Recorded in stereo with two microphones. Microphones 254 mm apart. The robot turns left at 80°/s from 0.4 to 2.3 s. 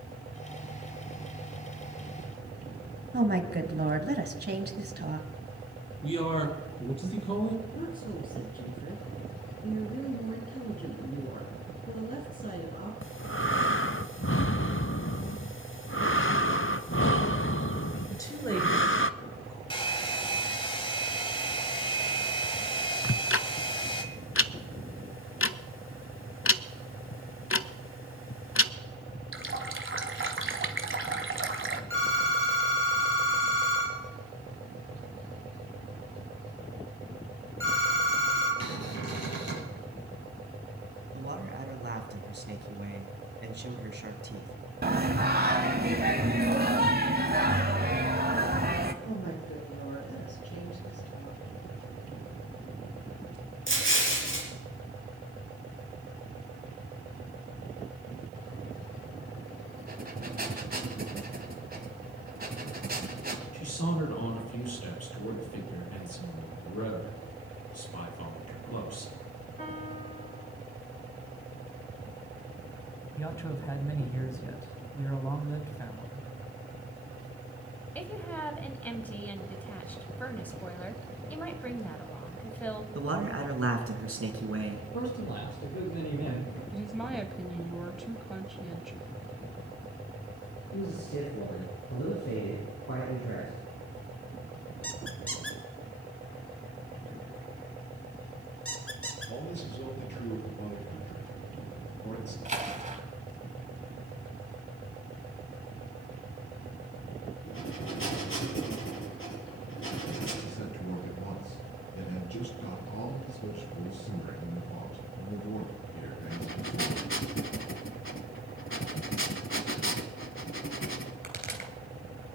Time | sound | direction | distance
3.1 | a woman speaking | 40° right (ahead or behind) | 1.3 m
6.0 | a man speaking | 20° left (ahead or behind) | 3.5 m
7.8 | a woman speaking | 35° left (ahead or behind) | 2.5 m
13.0 | breathing | 50° left (ahead or behind) | 0.6 m
18.1 | a woman speaking | 15° left (ahead or behind) | 3 m
19.7 | a hair dryer | 20° left (ahead or behind) | 1.7 m
23.0 | ticking | 55° left (ahead or behind) | 0.5 m
29.3 | a running tap | 50° right (ahead or behind) | 1.1 m
31.9 | a phone ringing | 55° left (ahead or behind) | 4 m
38.6 | a cupboard door | 75° left (ahead or behind) | 7 m
41.1 | a man speaking | 45° right (ahead or behind) | 2 m
44.8 | singing | 40° right (ahead or behind) | 0.9 m
49.0 | a woman speaking | 65° left (ahead or behind) | 5.5 m
53.7 | an explosion | 50° left (ahead or behind) | 4.5 m
59.8 | breathing | 35° right (ahead or behind) | 1.9 m
63.5 | a man speaking | 75° left (ahead or behind) | 5.5 m
69.6 | a piano | 30° left (ahead or behind) | 7.5 m
73.2 | a man speaking | 10° left (ahead or behind) | 1.8 m
78.0 | a woman speaking | 5° left (ahead or behind) | 1.4 m
83.0 | a man speaking | 60° right (ahead or behind) | 3 m
84.9 | a man speaking | 80° left | 6.5 m
86.7 | a woman speaking | centre (ahead or behind) | 1.1 m
90.7 | a man speaking | 80° left | 7 m
94.8 | a squeak | 60° left (ahead or behind) | 1.7 m
99.3 | a man speaking | 45° left (ahead or behind) | 6.5 m
102.5 | a splash | 30° right (ahead or behind) | 1.7 m
107.4 | breathing | 55° left (ahead or behind) | 6 m
110.4 | a man speaking | 65° left (ahead or behind) | 6.5 m
116.2 | breathing | 50° left (ahead or behind) | 1.2 m
121.2 | a pop | 35° right (ahead or behind) | 2.5 m